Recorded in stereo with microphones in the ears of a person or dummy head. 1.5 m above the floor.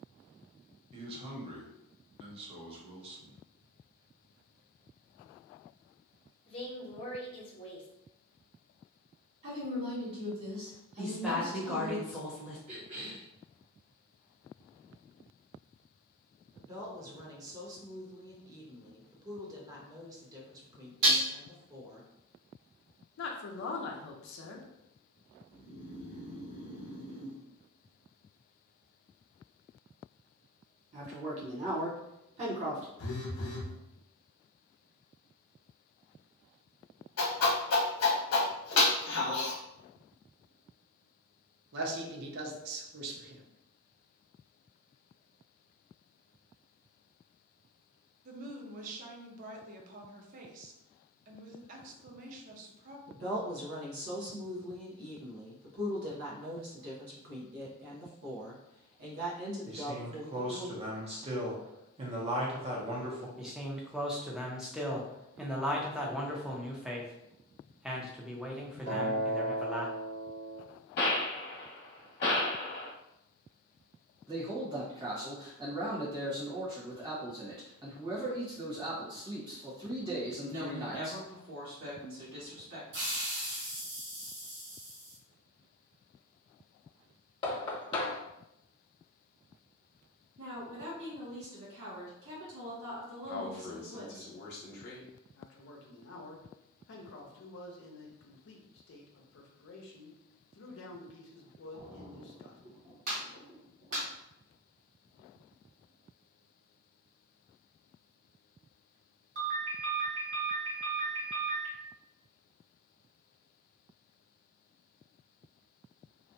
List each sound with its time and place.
0.9 s a man speaking: 30° right (ahead or behind), 0.8 m
6.5 s a woman speaking: 35° left (ahead or behind), 0.8 m
9.4 s a woman speaking: 45° right (ahead or behind), 1.5 m
11.0 s a woman speaking: centre (ahead or behind), 0.8 m
12.7 s a cough: 40° right (ahead or behind), 0.9 m
16.6 s a woman speaking: 20° right (ahead or behind), 0.7 m
21.0 s dishes clattering: 50° right (ahead or behind), 1.3 m
23.2 s a woman speaking: 70° left (ahead or behind), 0.6 m
25.5 s snoring: 50° right (ahead or behind), 1.3 m
30.9 s a man speaking: 35° right (ahead or behind), 0.7 m
33.0 s a phone buzzing: 75° left (ahead or behind), 0.6 m
37.2 s a whoosh: 85° left, 0.8 m
41.7 s a man speaking: 55° right (ahead or behind), 0.6 m
48.2 s a woman speaking: 45° right (ahead or behind), 0.6 m
53.1 s a woman speaking: 60° right (ahead or behind), 0.6 m
59.7 s a man speaking: 35° right (ahead or behind), 0.6 m
63.4 s a man speaking: centre (ahead or behind), 0.5 m
68.9 s a guitar: 50° right (ahead or behind), 1.2 m
71.0 s a gunshot: 45° left (ahead or behind), 1.0 m
74.3 s a man speaking: 25° right (ahead or behind), 1.0 m
80.5 s a woman speaking: 85° right, 1.4 m
82.9 s a hiss: 55° right (ahead or behind), 1.4 m
87.4 s knocking: 30° left (ahead or behind), 0.9 m
90.4 s a woman speaking: 75° right (ahead or behind), 1.5 m
93.3 s a man speaking: 60° left (ahead or behind), 0.9 m
95.3 s a man speaking: 70° left (ahead or behind), 0.7 m
101.7 s a splash: 45° right (ahead or behind), 1.0 m
103.1 s a clap: 45° right (ahead or behind), 1.0 m
109.3 s a ringtone: 50° right (ahead or behind), 1.7 m